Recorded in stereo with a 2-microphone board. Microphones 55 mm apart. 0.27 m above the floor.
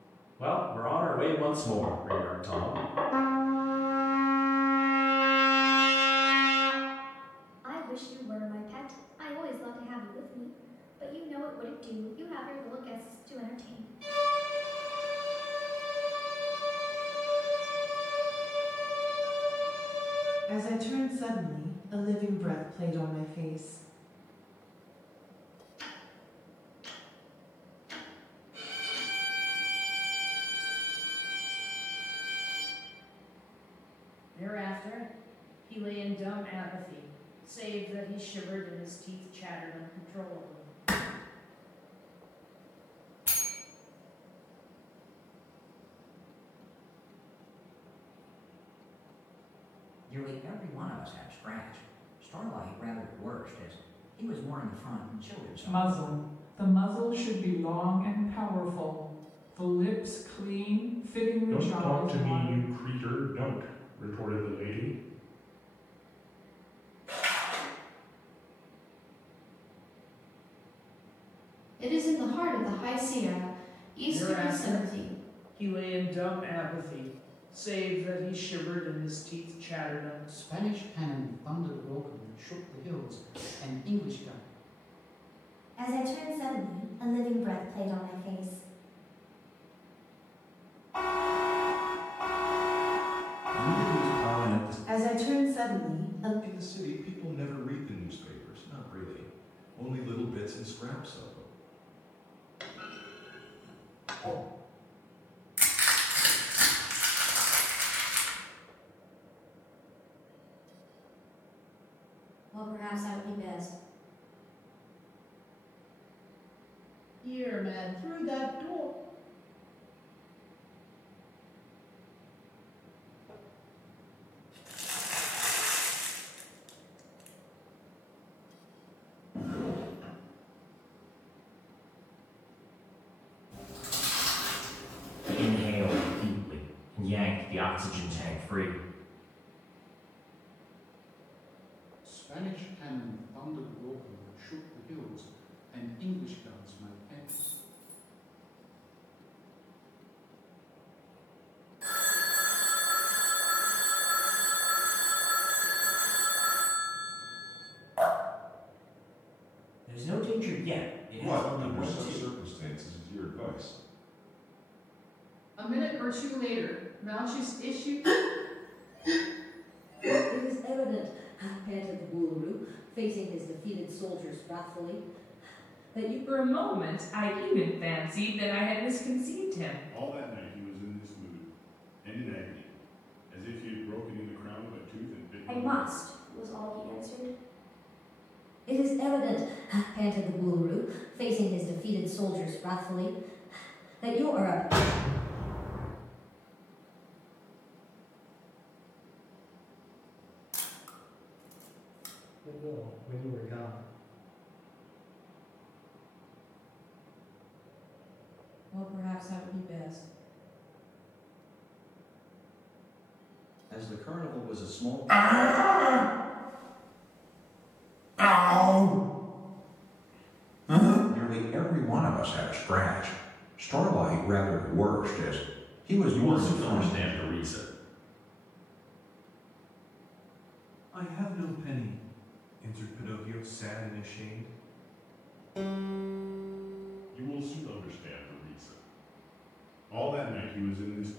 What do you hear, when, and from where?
0.4 s a man speaking: 30° left (ahead or behind), 1.1 m
1.8 s knocking: 15° right (ahead or behind), 2.0 m
3.1 s a trumpet: 65° left (ahead or behind), 0.5 m
7.6 s a woman speaking: 25° right (ahead or behind), 1.0 m
14.0 s a violin: 10° right (ahead or behind), 1.7 m
20.5 s a woman speaking: 10° right (ahead or behind), 1.4 m
25.8 s ticking: 5° left (ahead or behind), 0.9 m
28.5 s a violin: 50° right (ahead or behind), 1.6 m
34.4 s a woman speaking: 20° left (ahead or behind), 0.9 m
40.9 s a clap: 25° left (ahead or behind), 0.7 m
43.3 s a bell: 45° right (ahead or behind), 1.4 m
50.1 s a man speaking: 20° right (ahead or behind), 0.9 m
55.6 s a woman speaking: 30° left (ahead or behind), 1.3 m
61.5 s a man speaking: 40° right (ahead or behind), 1.1 m
67.1 s a splash: 40° right (ahead or behind), 1.2 m
71.8 s a woman speaking: 15° left (ahead or behind), 1.3 m
74.1 s a woman speaking: 15° left (ahead or behind), 0.9 m
80.3 s a man speaking: 10° right (ahead or behind), 1.0 m
83.3 s breathing: centre (ahead or behind), 1.1 m
85.8 s a woman speaking: 35° right (ahead or behind), 1.5 m
90.9 s a buzzer: 20° left (ahead or behind), 0.6 m
93.5 s a man speaking: 5° left (ahead or behind), 1.1 m
94.9 s a woman speaking: 45° right (ahead or behind), 1.9 m
96.4 s a man speaking: 15° right (ahead or behind), 1.1 m
102.6 s a clunk: 25° right (ahead or behind), 0.5 m
104.2 s a whoosh: 10° left (ahead or behind), 1.5 m
105.6 s crushing: 35° right (ahead or behind), 0.8 m
112.5 s a woman speaking: 5° left (ahead or behind), 1.4 m
117.2 s a woman speaking: 10° left (ahead or behind), 1.0 m
123.3 s crumpling: 10° right (ahead or behind), 0.6 m
129.3 s a drawer: 40° right (ahead or behind), 1.9 m
133.5 s chewing: 10° right (ahead or behind), 1.7 m
135.3 s a man speaking: 40° right (ahead or behind), 2.0 m
142.1 s a man speaking: 10° left (ahead or behind), 1.1 m
147.3 s keys jangling: 20° right (ahead or behind), 1.1 m
151.8 s a phone ringing: 30° right (ahead or behind), 0.9 m
158.0 s dripping: 35° right (ahead or behind), 0.8 m
159.9 s a man speaking: 50° right (ahead or behind), 1.8 m
161.2 s a man speaking: 20° right (ahead or behind), 0.9 m
165.6 s a woman speaking: 25° right (ahead or behind), 1.1 m
168.0 s a gasp: 25° left (ahead or behind), 1.1 m
170.3 s a woman speaking: 25° right (ahead or behind), 1.7 m
176.3 s a woman speaking: 15° left (ahead or behind), 1.0 m
179.9 s a man speaking: 5° right (ahead or behind), 1.6 m
185.5 s a woman speaking: 45° right (ahead or behind), 2.0 m
188.7 s a woman speaking: 15° left (ahead or behind), 0.9 m
194.7 s an explosion: 60° right (ahead or behind), 1.5 m
200.5 s a camera shutter: 70° left (ahead or behind), 0.5 m
202.4 s a man speaking: 35° left (ahead or behind), 1.2 m
208.7 s a woman speaking: 5° left (ahead or behind), 0.9 m
213.7 s a man speaking: centre (ahead or behind), 0.9 m
215.1 s a shout: 5° right (ahead or behind), 0.9 m
221.1 s a man speaking: 10° right (ahead or behind), 1.3 m
226.1 s a man speaking: 10° left (ahead or behind), 1.4 m
230.9 s a man speaking: 30° right (ahead or behind), 2.0 m
235.6 s a guitar: 10° right (ahead or behind), 0.5 m
237.1 s a man speaking: 15° right (ahead or behind), 1.2 m
239.9 s a man speaking: 20° left (ahead or behind), 1.2 m